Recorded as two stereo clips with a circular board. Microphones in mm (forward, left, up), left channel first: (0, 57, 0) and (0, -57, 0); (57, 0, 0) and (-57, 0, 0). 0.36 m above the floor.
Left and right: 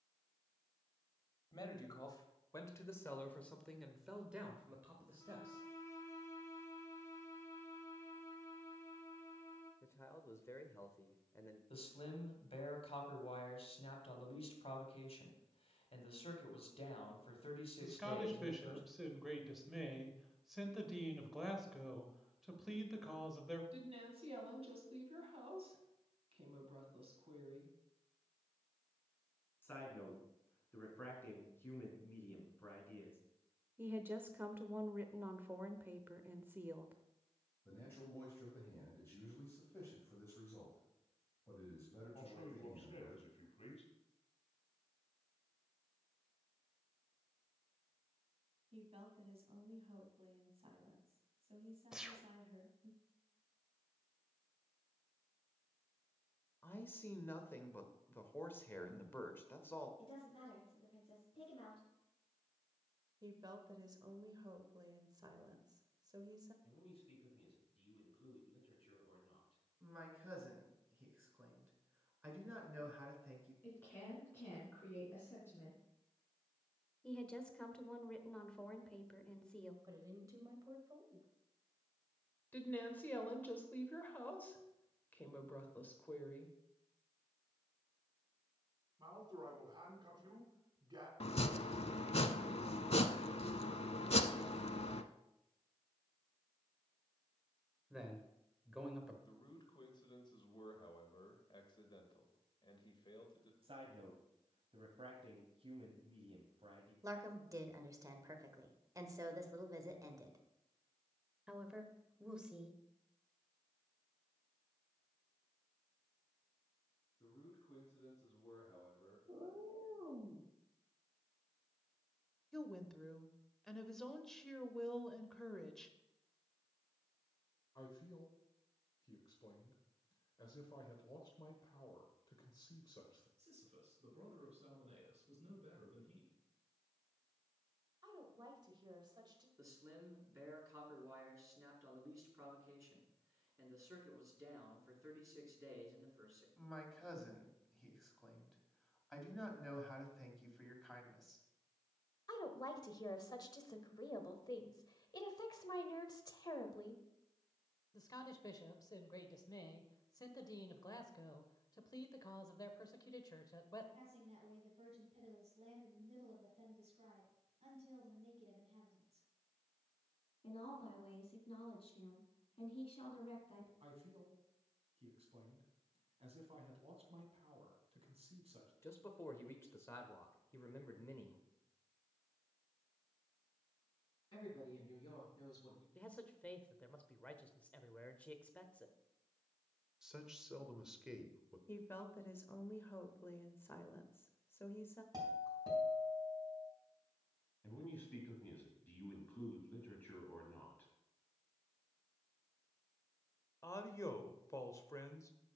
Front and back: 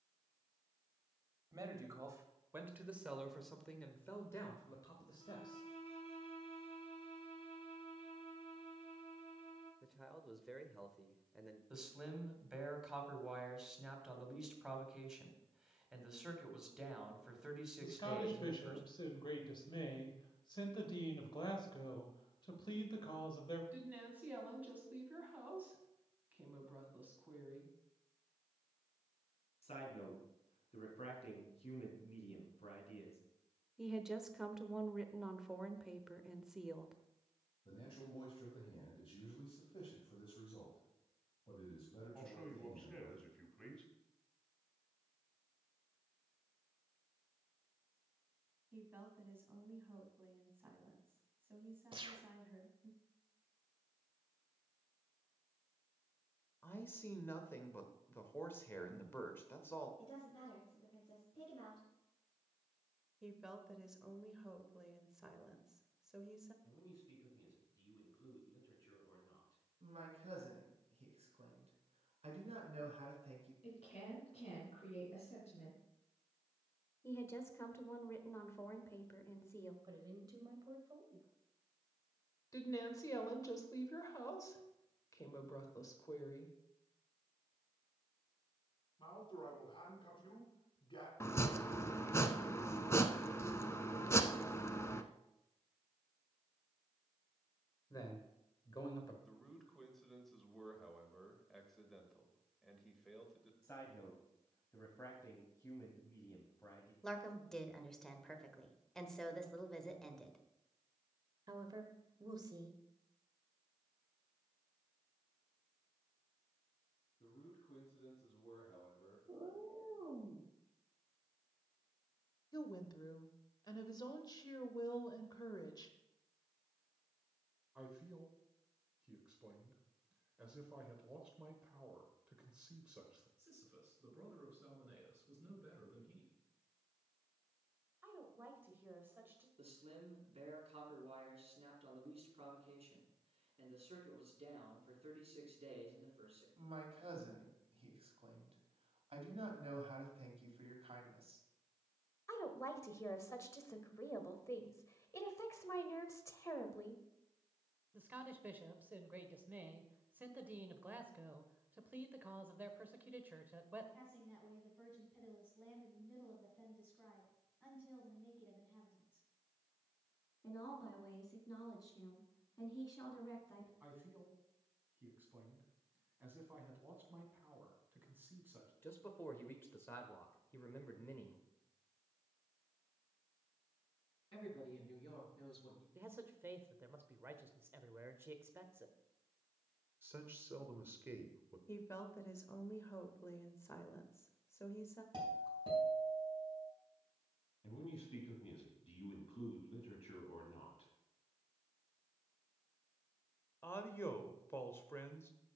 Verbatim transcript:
Merdukov went to the cellar for something and fell down from the top of the steps. The child was very healthy, and then The slim, bare copper wire snapped on the least provocation, and the circuit was down for The thirty-six Scottish days. bishops, in great dismay, sent the Dean of Glasgow to plead the cause of their Did Nancy Ellen just leave your house? Came a breathless query. Side note, the refracting humid medium for ideas. He had just come to one written on foreign paper and sealed. The natural moisture of the hand is usually sufficient for this result, but it is better I'll to show you upstairs, if you please. He felt that his only hope lay in silence, so he sat beside her. I see nothing but the horsehair in the birch, that's all. It doesn't matter, said the princess. Pick him out. He felt that his only hope lay in silence, so he said, When you speak of music, do you include literature or not? My cousin, he exclaimed, I do not know how to thank you. It can, can create a sentiment. He had just come to one written on foreign paper and sealed. Put it into my portfolio. Did Nancy Ellen just leave your house? Came a breathless query. Mouth, or I will handcuff you. Get. Then, going up a The rude coincidences were, however, accidental, and he failed to dis- Side note, the refracting humid medium for ideas. Larkham did understand perfectly, and so this little visit ended. However, we'll see. The rude coincidences were, however... Gil went through, and of his own sheer will and courage. I feel, he explained, as if I had lost my power to conceive such things. Sisyphus, the brother of Salmoneus, was no better than he. I don't like to hear of such... T- the slim, bare copper wire snapped on the least provocation, and the circuit was down for thirty-six days in the first six. My cousin, he exclaimed, I do not know how to thank you for your kindness. I don't like to hear of such disagreeable things. It affects my nerves terribly. The Scottish bishops, in great dismay, sent the Dean of Glasgow to plead the cause of their persecuted church at Wet. Passing that way, the Virgin Pitiless landed in the middle of the fen described, untilled and naked of inhabitants. In all thy ways acknowledge him, and he shall direct thy... I feel, he explained, as if I had lost my power to conceive such... Just before he reached the sidewalk, he remembered Minnie. Everybody in New York knows what... She has such faith that there must be righteousness everywhere, and she expects it. Such seldom escape what... He felt that his only hope lay in silence, so he said... And when you speak of music, do you include literature or not? Addio, false friends.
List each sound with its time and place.
1.5 s a man speaking: 130° left, 1.7 m; by 5.7 s 35° right, 1.7 m
5.2 s a violin: 30° left, 1.2 m
9.8 s a man speaking: 90° left, 0.9 m
11.7 s a man speaking: 95° left, 2 m
17.8 s a man speaking: 5° right, 1.4 m
23.7 s a woman speaking: 105° right, 3 m
29.6 s a man speaking: 20° left, 3.5 m
33.8 s a woman speaking: 105° right, 0.8 m
37.6 s a man speaking: 25° left, 2.5 m
42.1 s a man speaking: 80° left, 2.5 m
48.7 s a woman speaking: 110° right, 2.5 m
51.9 s a gunshot: 170° right, 1.0 m
56.6 s a man speaking: 45° left, 1.1 m
60.0 s a woman speaking: 50° left, 4.5 m
63.2 s a woman speaking: 95° right, 1.3 m
66.6 s a man speaking: 55° left, 5 m
69.8 s a man speaking: 160° right, 3.5 m
73.6 s a woman speaking: 20° left, 3 m
77.0 s a woman speaking: 20° left, 1.1 m
79.8 s a woman speaking: 140° right, 2.0 m
82.5 s a woman speaking: 30° left, 1.4 m
89.0 s a woman speaking: 40° right, 2.5 m
91.2 s chopping: 65° left, 0.6 m
97.9 s a man speaking: 10° right, 1.7 m
99.2 s a man speaking: 90° left, 1.8 m
103.6 s a man speaking: 70° right, 1.8 m
107.0 s a woman speaking: 80° right, 1.2 m
111.5 s a woman speaking: 165° right, 1.3 m
117.2 s a man speaking: 30° left, 3.5 m
119.3 s a cat meowing: 110° right, 3.5 m
122.5 s a woman speaking: 5° left, 1.1 m
127.8 s a man speaking: 105° left, 1.2 m
133.4 s a man speaking: 115° right, 5 m
138.0 s a woman speaking: 115° right, 1.9 m
139.6 s a man speaking: 150° right, 4 m
146.6 s a man speaking: straight behind, 2 m
152.3 s a woman speaking: 55° left, 1.2 m
157.9 s a man speaking: 115° left, 1.1 m
163.9 s a woman speaking: 100° right, 2.5 m
170.4 s a woman speaking: 60° left, 3 m
173.8 s a man speaking: 110° right, 3 m
178.8 s a man speaking: 50° left, 0.9 m
184.3 s a woman speaking: 40° left, 4 m
185.9 s a man speaking: 150° left, 0.9 m
190.0 s a man speaking: 165° right, 1.0 m
191.7 s a woman speaking: 40° left, 1.0 m
195.1 s a doorbell: 140° right, 4 m
197.6 s a man speaking: 20° left, 2 m
203.6 s a man speaking: 50° left, 1.0 m